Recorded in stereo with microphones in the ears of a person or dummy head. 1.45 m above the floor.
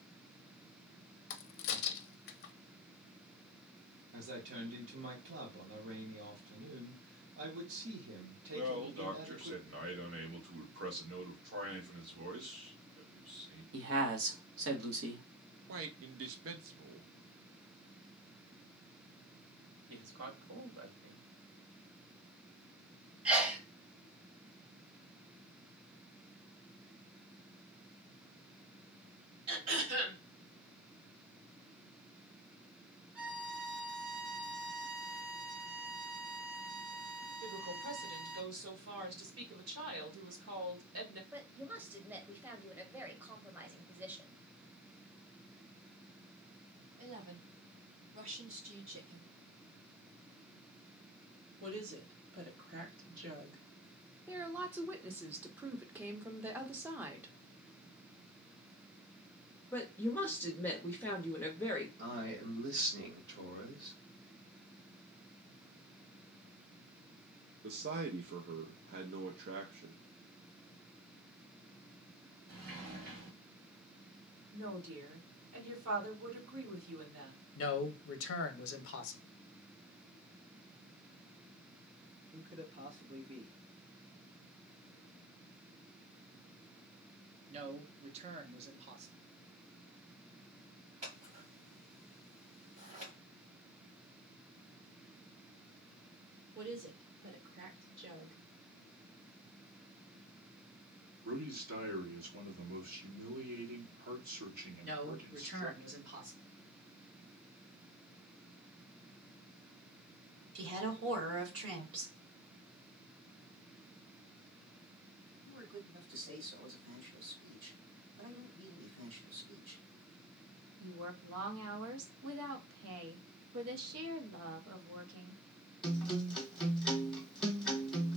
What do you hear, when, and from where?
1.3 s a crack: 65° left (ahead or behind), 0.6 m
4.1 s a man speaking: 70° right (ahead or behind), 0.9 m
8.5 s a man speaking: 70° right (ahead or behind), 1.2 m
13.7 s a man speaking: 70° right (ahead or behind), 0.9 m
15.7 s a man speaking: 65° right (ahead or behind), 0.6 m
19.9 s a man speaking: 75° right (ahead or behind), 1.2 m
23.2 s a sneeze: 5° right (ahead or behind), 0.8 m
29.5 s throat clearing: 80° right, 1.9 m
33.1 s a violin: 5° right (ahead or behind), 0.7 m
37.4 s a woman speaking: 85° right, 1.5 m
41.3 s a woman speaking: 10° right (ahead or behind), 1.0 m
47.0 s a woman speaking: 35° right (ahead or behind), 1.3 m
51.6 s a woman speaking: 75° right (ahead or behind), 1.5 m
54.3 s a woman speaking: 10° right (ahead or behind), 0.7 m
59.7 s a woman speaking: 10° left (ahead or behind), 0.6 m
62.0 s a man speaking: 75° right (ahead or behind), 1.0 m
67.6 s a man speaking: 50° right (ahead or behind), 0.5 m
72.5 s a sliding door: 80° right, 1.4 m
74.5 s a woman speaking: 80° right, 1.6 m
77.5 s a man speaking: 70° left (ahead or behind), 0.7 m
82.3 s a man speaking: 80° right, 1.7 m
87.5 s a man speaking: 35° right (ahead or behind), 0.6 m
91.0 s scissors: 35° right (ahead or behind), 1.3 m
96.5 s a woman speaking: 60° right (ahead or behind), 1.8 m
101.2 s a man speaking: 70° right (ahead or behind), 1.7 m
104.8 s a man speaking: 60° right (ahead or behind), 1.3 m
110.5 s a woman speaking: 85° right, 1.3 m
115.4 s a man speaking: 80° right, 2 m
120.8 s a woman speaking: 80° right, 0.8 m
125.8 s a guitar: centre (ahead or behind), 1.0 m